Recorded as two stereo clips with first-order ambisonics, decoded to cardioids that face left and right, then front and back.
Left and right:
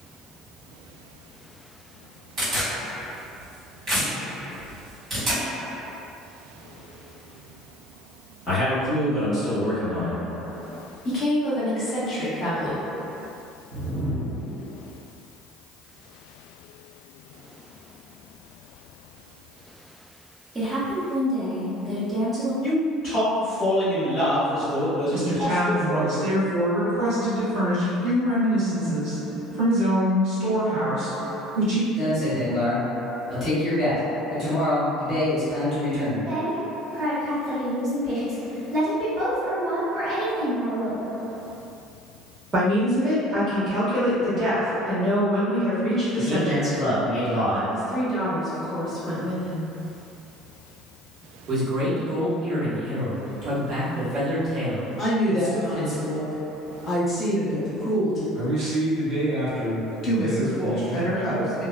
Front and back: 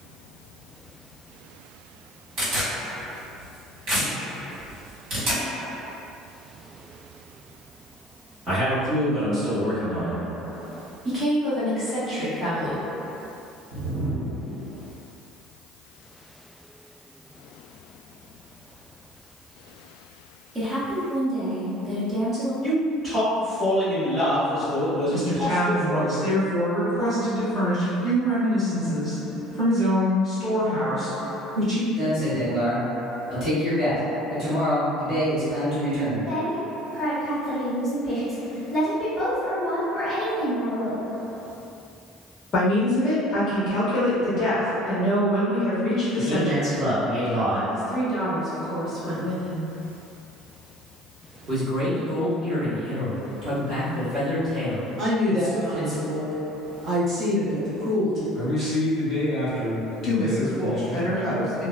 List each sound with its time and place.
2.4 s tearing paper: 145° right, 1.7 m
8.5 s a man speaking: 125° left, 1.1 m
11.1 s a woman speaking: 125° left, 0.8 m
13.7 s a whoosh: 135° right, 1.4 m
20.6 s a woman speaking: 145° right, 0.5 m
22.6 s a man speaking: 90° left, 1.3 m
25.1 s a woman speaking: 100° right, 1.3 m
32.0 s a man speaking: 135° left, 1.5 m
36.2 s a woman speaking: 105° right, 1.5 m
42.5 s a woman speaking: 35° right, 0.7 m
46.2 s a man speaking: 160° right, 1.3 m
47.7 s a woman speaking: 140° left, 0.6 m
51.5 s a man speaking: 120° right, 1.0 m
55.0 s a woman speaking: 155° left, 0.7 m
58.4 s a man speaking: 70° right, 1.1 m
60.0 s a woman speaking: 40° left, 0.7 m